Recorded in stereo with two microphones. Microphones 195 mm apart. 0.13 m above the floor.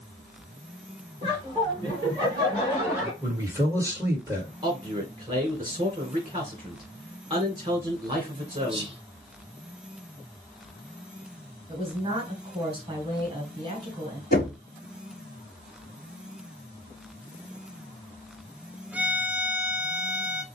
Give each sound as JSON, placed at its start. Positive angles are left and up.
{"t": 1.2, "sound": "laughter", "side_deg": -25, "distance_m": 3.0}
{"t": 3.2, "sound": "a man speaking", "side_deg": -15, "distance_m": 2.5}
{"t": 4.6, "sound": "a man speaking", "side_deg": -25, "distance_m": 1.5}
{"t": 8.7, "sound": "whispering", "side_deg": -25, "distance_m": 2.5}
{"t": 11.7, "sound": "a woman speaking", "side_deg": -25, "distance_m": 1.6}
{"t": 14.3, "sound": "knocking", "side_deg": 50, "distance_m": 1.9}
{"t": 18.9, "sound": "a violin", "side_deg": -5, "distance_m": 0.5}